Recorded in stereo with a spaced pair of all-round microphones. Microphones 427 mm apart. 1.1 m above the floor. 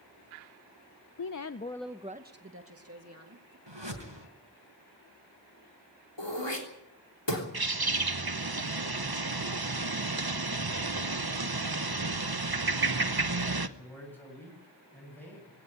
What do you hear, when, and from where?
1.2 s a woman speaking: 60° left (ahead or behind), 0.6 m; by 3.6 s 40° right (ahead or behind), 2.5 m
3.7 s a whoosh: 80° right, 4 m
6.2 s throat clearing: 80° left, 3.5 m
7.5 s a bird: 55° right (ahead or behind), 1.0 m
13.8 s a man speaking: 5° left (ahead or behind), 7.5 m